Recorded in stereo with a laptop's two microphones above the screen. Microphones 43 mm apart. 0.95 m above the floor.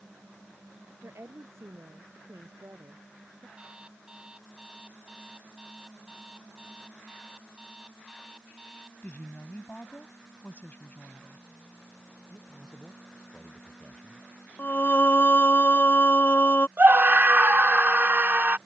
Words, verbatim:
For Edward Seymour, the Queen's brother, Did you know me, Father? Was his rejoinder. It's possible. Part of the procession.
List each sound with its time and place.
1.0 s a woman speaking: 60° right (ahead or behind)
3.6 s an alarm clock: 20° right (ahead or behind)
9.0 s a woman speaking: 35° left (ahead or behind)
12.3 s a man speaking: 20° left (ahead or behind)
14.6 s singing: 50° left (ahead or behind)
16.8 s a scream: 40° right (ahead or behind)